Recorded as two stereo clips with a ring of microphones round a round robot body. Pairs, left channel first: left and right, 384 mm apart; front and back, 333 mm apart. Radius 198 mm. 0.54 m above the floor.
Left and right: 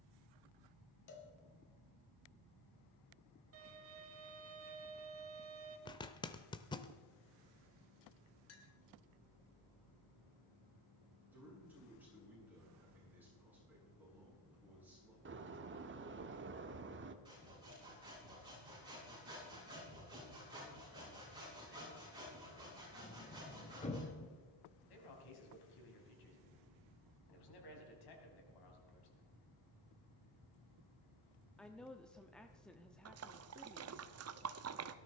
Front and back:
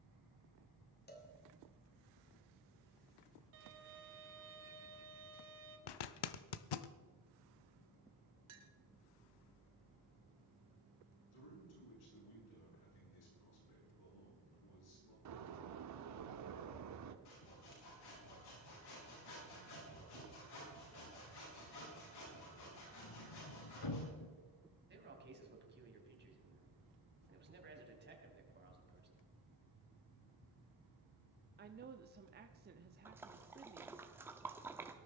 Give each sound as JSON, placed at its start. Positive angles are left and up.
{"t": 1.1, "sound": "a cowbell", "azimuth_deg": 55, "distance_m": 2.5}
{"t": 3.5, "sound": "a violin", "azimuth_deg": -135, "distance_m": 1.8}
{"t": 5.9, "sound": "a zipper", "azimuth_deg": 10, "distance_m": 0.6}
{"t": 8.5, "sound": "a clink", "azimuth_deg": 140, "distance_m": 1.7}
{"t": 11.3, "sound": "a man speaking", "azimuth_deg": -5, "distance_m": 8.0}
{"t": 15.2, "sound": "a door slam", "azimuth_deg": -145, "distance_m": 0.9}
{"t": 17.2, "sound": "sawing", "azimuth_deg": -10, "distance_m": 6.5}
{"t": 23.0, "sound": "a sliding door", "azimuth_deg": 15, "distance_m": 1.5}
{"t": 24.9, "sound": "a man speaking", "azimuth_deg": 120, "distance_m": 4.0}
{"t": 31.6, "sound": "a woman speaking", "azimuth_deg": 175, "distance_m": 0.8}
{"t": 33.0, "sound": "a splash", "azimuth_deg": -100, "distance_m": 0.7}